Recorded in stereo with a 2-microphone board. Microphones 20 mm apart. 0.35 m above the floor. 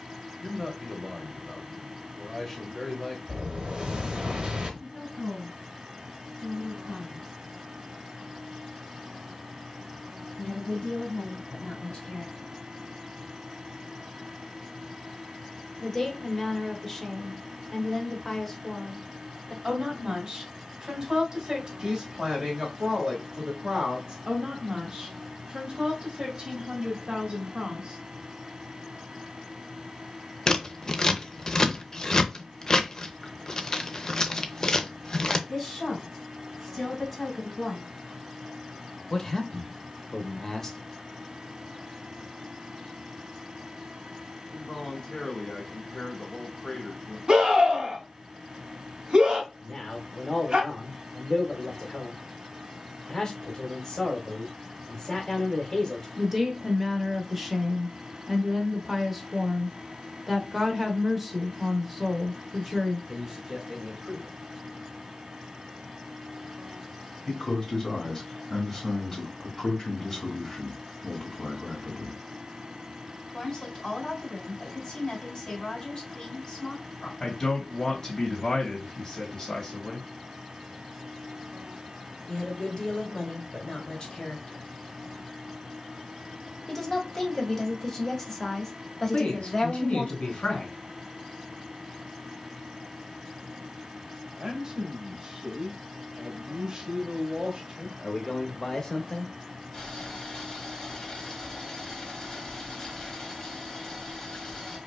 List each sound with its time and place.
0.4 s a man speaking: 5° left (ahead or behind), 1.5 m
3.3 s an explosion: 50° right (ahead or behind), 1.0 m
4.8 s a woman speaking: 55° left (ahead or behind), 2.5 m
10.4 s a woman speaking: 55° left (ahead or behind), 2.5 m
15.8 s a woman speaking: 10° left (ahead or behind), 1.0 m
19.6 s a woman speaking: 30° right (ahead or behind), 2.5 m
21.8 s a woman speaking: 40° right (ahead or behind), 1.6 m
24.2 s a woman speaking: 45° right (ahead or behind), 1.6 m
30.5 s scissors: 25° left (ahead or behind), 0.6 m
35.5 s a woman speaking: 5° left (ahead or behind), 1.9 m
39.1 s a man speaking: 15° left (ahead or behind), 0.9 m
44.5 s a man speaking: 30° left (ahead or behind), 1.4 m
47.3 s a scream: 40° right (ahead or behind), 1.9 m
49.6 s a man speaking: 20° left (ahead or behind), 1.0 m
56.2 s a woman speaking: 15° right (ahead or behind), 1.0 m
63.1 s a man speaking: 35° right (ahead or behind), 1.6 m
67.3 s a man speaking: 25° left (ahead or behind), 1.6 m
73.3 s a woman speaking: 30° left (ahead or behind), 2.5 m
77.2 s a man speaking: 20° left (ahead or behind), 2.5 m
82.3 s a woman speaking: 45° left (ahead or behind), 1.7 m
86.7 s a woman speaking: 15° left (ahead or behind), 1.4 m
89.1 s a man speaking: 60° left (ahead or behind), 2 m
94.4 s a man speaking: 35° right (ahead or behind), 1.5 m
98.0 s a man speaking: 20° left (ahead or behind), 0.9 m
99.7 s boiling: 30° left (ahead or behind), 1.8 m